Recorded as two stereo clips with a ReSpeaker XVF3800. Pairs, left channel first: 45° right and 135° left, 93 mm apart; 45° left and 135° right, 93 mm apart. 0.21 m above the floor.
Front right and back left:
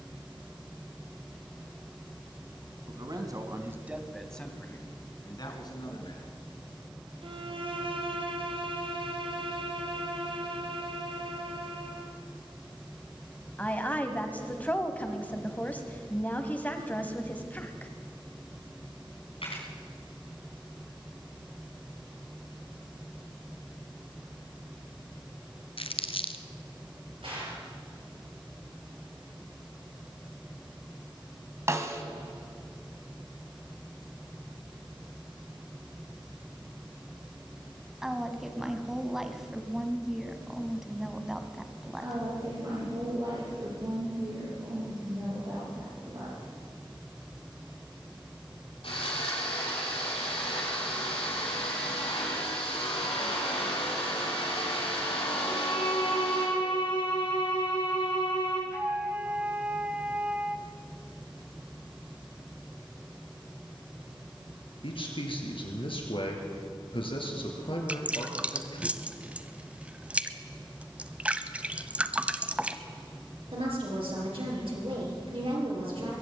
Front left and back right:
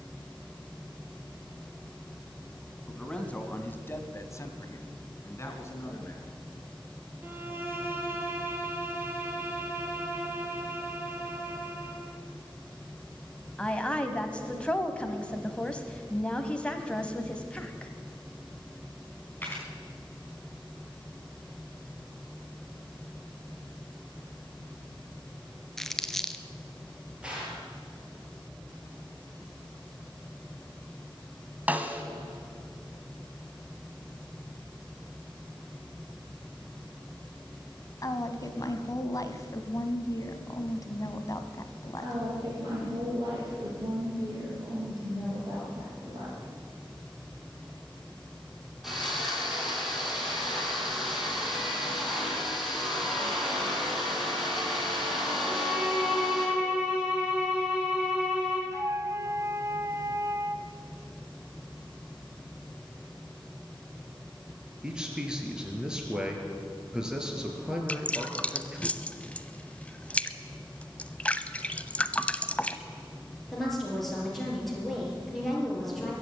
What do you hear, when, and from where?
2.9 s a man speaking: 125° left, 1.9 m; by 6.3 s 15° right, 3 m
7.2 s a violin: 160° left, 2 m
13.6 s a woman speaking: 10° right, 1.2 m
19.4 s a camera shutter: 30° right, 6 m
25.8 s crumpling: 40° right, 0.8 m
27.2 s a gunshot: 145° left, 5 m
31.7 s a snare drum: 165° left, 1.4 m
38.0 s a woman speaking: 55° left, 1.2 m
42.0 s a woman speaking: straight behind, 6.5 m
48.8 s sawing: 50° right, 4 m
55.5 s a violin: 55° right, 4 m
58.7 s a flute: 160° right, 0.9 m
64.8 s a man speaking: 55° right, 3 m
67.9 s dripping: 90° left, 0.7 m
73.5 s a woman speaking: 130° left, 4 m